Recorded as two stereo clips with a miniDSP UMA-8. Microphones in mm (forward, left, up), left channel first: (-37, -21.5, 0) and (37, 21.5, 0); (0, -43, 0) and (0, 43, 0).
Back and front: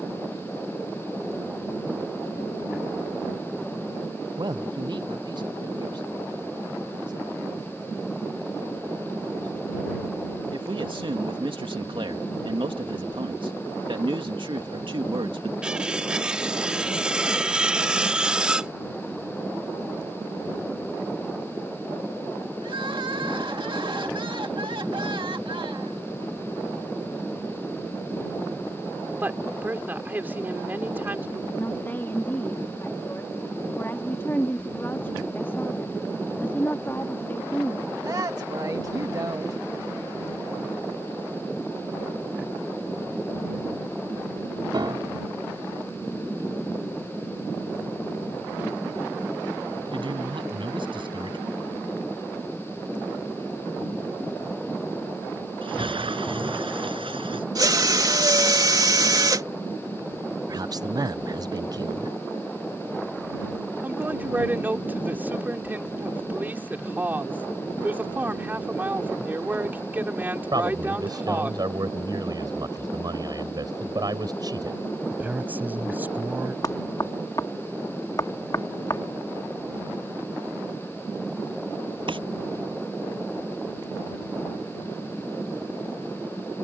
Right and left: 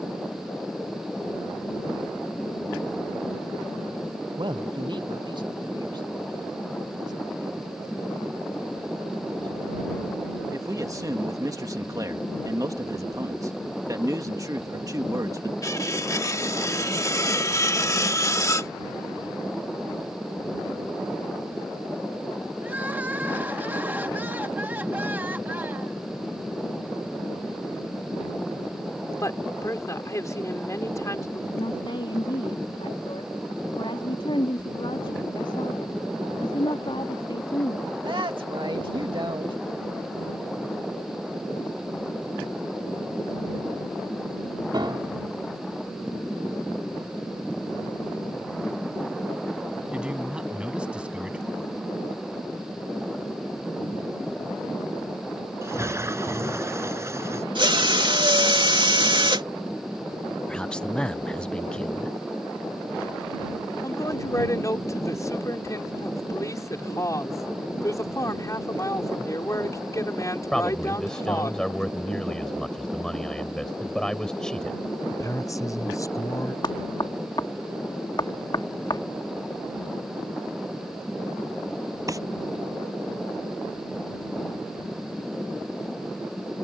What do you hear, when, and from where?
4.4 s a man speaking: 65° left; by 9.7 s 60° left
10.5 s a man speaking: 45° left
15.6 s cutlery clinking: 45° right
22.6 s crying: 25° left
29.2 s a woman speaking: 40° right
31.6 s a woman speaking: 85° right
38.0 s a woman speaking: 70° left
44.7 s a piano: 60° left
49.9 s a man speaking: 10° left
55.6 s a toilet flushing: 30° left
57.5 s a drill: 70° left
60.5 s a man speaking: 10° right
63.8 s a man speaking: 40° right
70.5 s a man speaking: 10° right
75.1 s a man speaking: 40° right
76.6 s knocking: 110° right
82.1 s a drawer: 40° left